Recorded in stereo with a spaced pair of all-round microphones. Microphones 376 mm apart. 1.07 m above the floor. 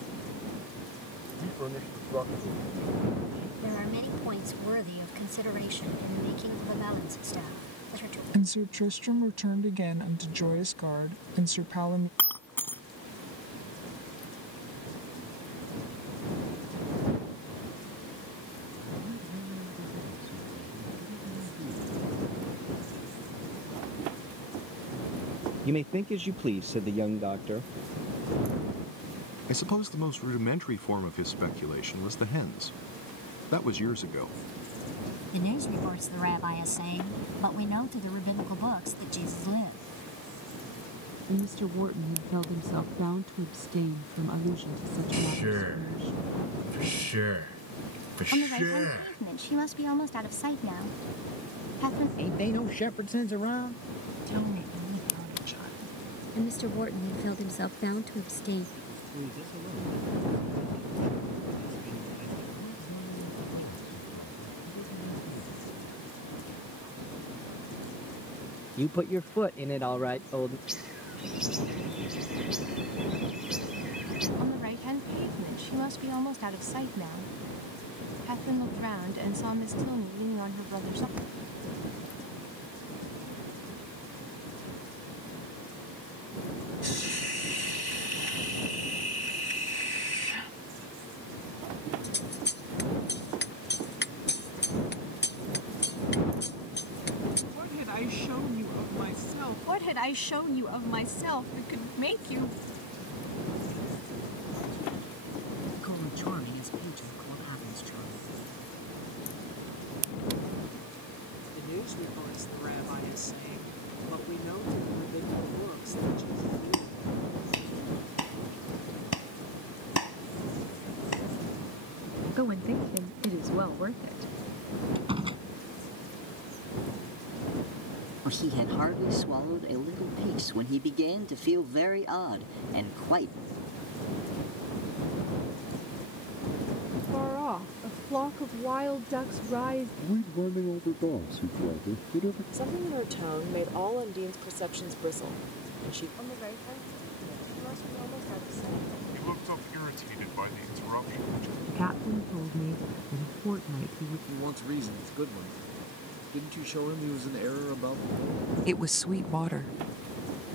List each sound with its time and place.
1.4 s a man speaking: 5° right (ahead or behind)
3.6 s a woman speaking: 65° right (ahead or behind)
8.3 s a woman speaking: 70° right (ahead or behind)
12.2 s breaking glass: 5° left (ahead or behind)
19.0 s a man speaking: 35° right (ahead or behind)
25.6 s a man speaking: 15° right (ahead or behind)
29.5 s a man speaking: 60° left (ahead or behind)
35.3 s a woman speaking: 45° left (ahead or behind)
41.3 s a woman speaking: 55° right (ahead or behind)
45.1 s a man speaking: 45° right (ahead or behind)
48.3 s a woman speaking: 70° left (ahead or behind)
52.2 s a man speaking: 20° left (ahead or behind)
54.3 s a woman speaking: 45° right (ahead or behind)
56.4 s a woman speaking: 25° left (ahead or behind)
58.8 s a man speaking: 20° right (ahead or behind)
62.5 s a man speaking: 60° left (ahead or behind)
68.8 s a man speaking: 5° left (ahead or behind)
70.7 s a bird: centre (ahead or behind)
74.4 s a woman speaking: 65° right (ahead or behind)
81.2 s a thud: 5° right (ahead or behind)
86.8 s a hiss: 70° left (ahead or behind)
92.0 s scissors: 25° left (ahead or behind)
97.5 s a woman speaking: 45° right (ahead or behind)
99.7 s a woman speaking: 65° left (ahead or behind)
105.8 s a man speaking: 55° left (ahead or behind)
111.5 s a woman speaking: 45° left (ahead or behind)
116.7 s a clap: 70° left (ahead or behind)
122.4 s a woman speaking: 40° right (ahead or behind)
125.0 s a door slam: 15° right (ahead or behind)
128.2 s a man speaking: 55° right (ahead or behind)
137.1 s a woman speaking: 5° right (ahead or behind)
140.0 s a man speaking: 20° left (ahead or behind)
142.5 s a woman speaking: 15° right (ahead or behind)
146.2 s a woman speaking: 10° left (ahead or behind)
149.1 s a man speaking: 85° left
151.7 s a woman speaking: centre (ahead or behind)
154.3 s a man speaking: 40° right (ahead or behind)
158.7 s a woman speaking: centre (ahead or behind)